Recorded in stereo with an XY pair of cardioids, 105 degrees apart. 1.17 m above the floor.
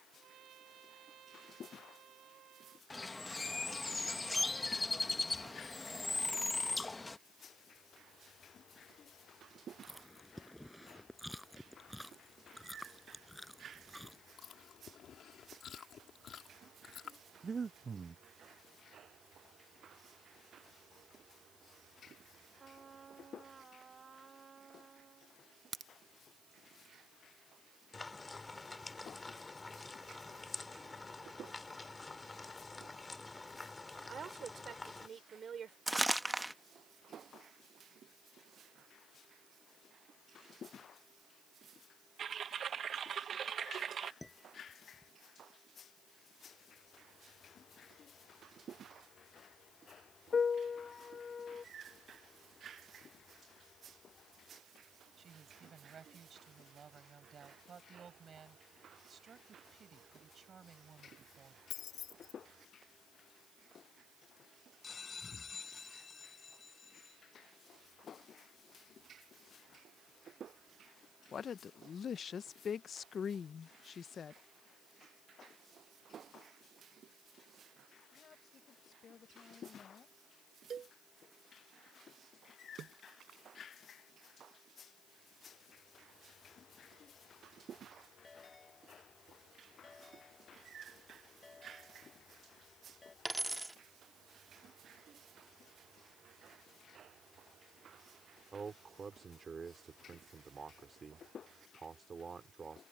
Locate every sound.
0.1 s a trumpet: 60° right
2.9 s a bird: 20° left
9.8 s chewing: 5° left
14.4 s chewing: 60° left
17.4 s breathing: 30° right
22.6 s a trumpet: 35° right
25.7 s a crack: 30° right
27.9 s frying: 20° left
34.1 s a woman speaking: 45° right
35.9 s crumpling: 5° right
42.2 s typing on a keyboard: 50° right
44.2 s dishes clattering: 10° left
50.3 s a piano: 45° left
55.2 s a woman speaking: 45° right
61.7 s keys jangling: 70° left
64.8 s a bell: 35° left
71.3 s a woman speaking: 50° left
78.1 s a woman speaking: 50° left
80.7 s a cowbell: 45° right
82.8 s a splash: 60° right
88.2 s a ringtone: 25° left
93.2 s a dropped coin: 10° right
98.5 s a man speaking: 35° right